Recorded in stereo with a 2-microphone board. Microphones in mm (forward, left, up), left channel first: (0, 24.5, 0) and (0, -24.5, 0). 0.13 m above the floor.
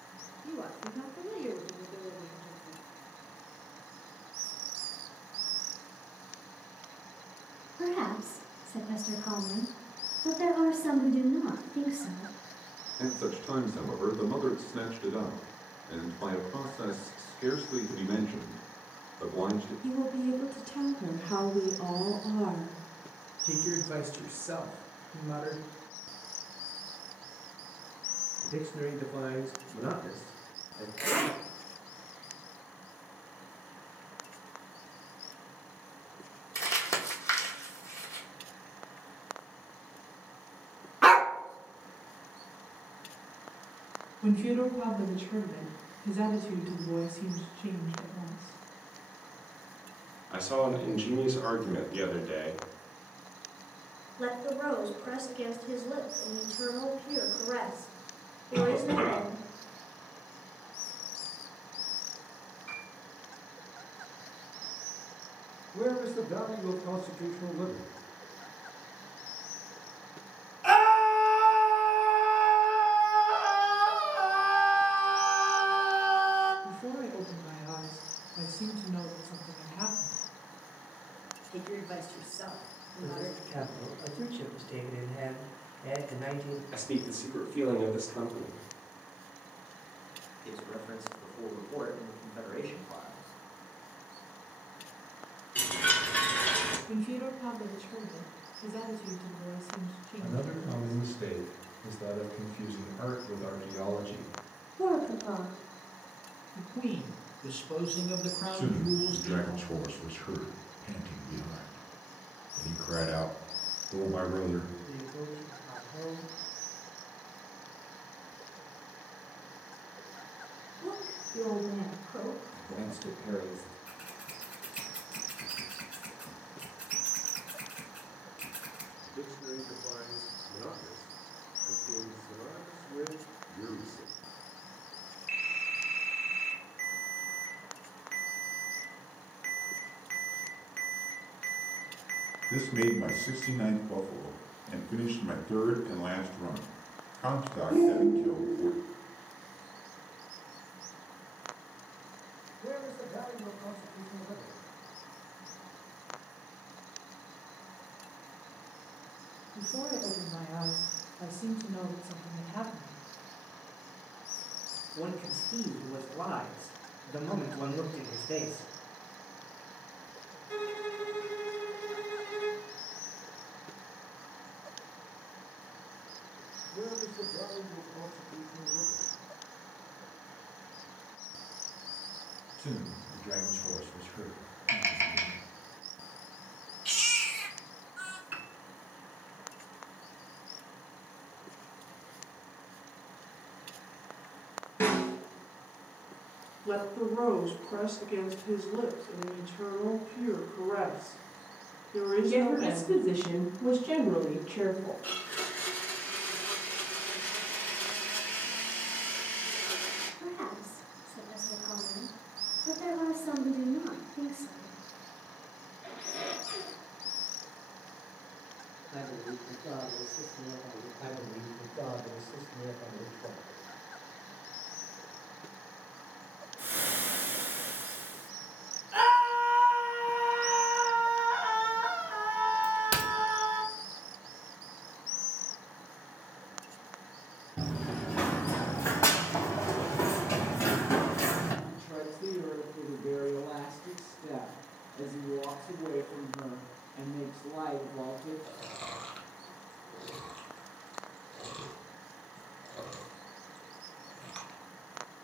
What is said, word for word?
Eu acho que já falei eu do modelamento. Perhaps, said Hester calmly, but there are some who do not think so. At such times, however, the mother snatched it up, and by a process scarcely to be mentioned, obliged it. You will be able to tell her how we all are. Take your advice to yourself, he muttered. The dictionary defines monotonous as When Fyodor Pavlovich heard of it, his attitude to the boy seemed to change at once. I saw an ingenious argument the other day. Let the rose press against his lips an eternal pure caress. Or is it then? Where is the value of constitutional liberty? Take your advice to yourself. The capital, a fruit ship was taken in hand at the nineteenth. I speak the secret feeling of this company. Gives reference to the full report in the Confederation files. When Fyodor Pavlovich heard it, his attitude to the boy seemed to change. Another common mistake is that of confusing art with archaeology. Poor Papa. The Queen, disposing of the crown jewels. The dragon's horse was heard panting behind, and he cried out, "Oh, my brother!" The approach of home. Look, the old man croaked. Glanced at Harry's. Dictionary defines monotonous as being synonymous with wearisome. This made my sixty-ninth buffalo and finished my third and last run. Comstock having killed forty. Where is the value of constitutional liberty? Before I opened my eyes, I seemed to know that something had happened. One could see he was lies the moment one looked in his face. Where is the value of constitutional liberty? Soon, the dragon's horse was heard. Let the rose press against his lips in an eternal, pure caress. There is Yet no her disposition was generally cheerful. But there are some who do not think so. I believe that God will assist me if I will. I believe that God will assist me if I will try. As he walks away from her and makes light of all his.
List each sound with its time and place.
0.4 s a woman speaking: 15° left (ahead or behind), 1.9 m
7.8 s a woman speaking: 10° right (ahead or behind), 1.2 m
13.0 s a man speaking: 30° right (ahead or behind), 1.5 m
19.8 s a woman speaking: 15° left (ahead or behind), 1.3 m
23.4 s a woman speaking: 40° right (ahead or behind), 1.9 m
28.4 s a man speaking: 20° right (ahead or behind), 1.1 m
31.0 s a zipper: 25° left (ahead or behind), 1.8 m
36.5 s crumpling: 75° left (ahead or behind), 0.9 m
41.0 s a dog barking: centre (ahead or behind), 0.6 m
44.2 s a woman speaking: 25° right (ahead or behind), 1.7 m
50.3 s a man speaking: 20° right (ahead or behind), 1.2 m
54.2 s a woman speaking: 15° right (ahead or behind), 1.8 m
58.5 s a cough: 20° right (ahead or behind), 1.3 m
62.7 s a piano: 25° left (ahead or behind), 1.3 m
65.7 s a man speaking: centre (ahead or behind), 1.4 m
70.6 s a scream: 5° left (ahead or behind), 1.4 m
76.6 s a woman speaking: 25° left (ahead or behind), 1.2 m
81.5 s a woman speaking: 20° left (ahead or behind), 1.4 m
83.0 s a man speaking: 15° right (ahead or behind), 1.6 m
86.7 s a man speaking: 5° right (ahead or behind), 1.9 m
90.5 s a man speaking: 5° left (ahead or behind), 1.2 m
95.5 s a chime: 35° left (ahead or behind), 0.9 m
96.9 s a woman speaking: centre (ahead or behind), 1.2 m
100.2 s a man speaking: 40° left (ahead or behind), 1.5 m
104.8 s a woman speaking: 20° left (ahead or behind), 1.3 m
106.5 s a man speaking: 15° left (ahead or behind), 1.1 m
108.5 s a man speaking: 25° left (ahead or behind), 1.5 m
114.9 s a man speaking: 35° left (ahead or behind), 1.6 m
120.8 s a woman speaking: 35° right (ahead or behind), 2.0 m
122.5 s a man speaking: 55° left (ahead or behind), 1.8 m
123.9 s scissors: 20° right (ahead or behind), 1.0 m
129.1 s a man speaking: 5° left (ahead or behind), 1.7 m
135.3 s a phone ringing: 15° left (ahead or behind), 1.5 m
136.8 s a ringtone: 25° left (ahead or behind), 0.7 m
142.5 s a man speaking: 35° left (ahead or behind), 1.5 m
147.7 s a shout: 30° right (ahead or behind), 1.3 m
152.6 s a man speaking: 20° right (ahead or behind), 1.7 m
159.6 s a woman speaking: 30° left (ahead or behind), 1.6 m
164.9 s a man speaking: 30° left (ahead or behind), 1.5 m
170.5 s a violin: 45° left (ahead or behind), 1.2 m
176.7 s a man speaking: centre (ahead or behind), 1.4 m
182.6 s a man speaking: 30° left (ahead or behind), 1.9 m
184.7 s tapping: 55° right (ahead or behind), 0.9 m
186.8 s a baby crying: 5° left (ahead or behind), 1.2 m
188.3 s a piano: 40° right (ahead or behind), 0.7 m
194.8 s a snare drum: 50° left (ahead or behind), 1.0 m
196.7 s a woman speaking: 15° left (ahead or behind), 2 m
202.3 s a woman speaking: 5° left (ahead or behind), 1.3 m
205.0 s a blender: 35° left (ahead or behind), 1.2 m
210.2 s a woman speaking: 45° right (ahead or behind), 1.5 m
215.8 s a squeak: 20° left (ahead or behind), 1.6 m
218.9 s a man speaking: 20° right (ahead or behind), 1.6 m
221.0 s a man speaking: 10° right (ahead or behind), 1.7 m
226.6 s frying: 45° right (ahead or behind), 0.5 m
228.9 s a scream: 35° right (ahead or behind), 1.3 m
232.6 s a crack: 20° left (ahead or behind), 2 m
237.6 s running footsteps: 5° right (ahead or behind), 0.8 m; by 241.5 s 65° left (ahead or behind), 2 m
241.6 s a woman speaking: 15° left (ahead or behind), 2.0 m
248.4 s chewing: 15° left (ahead or behind), 0.8 m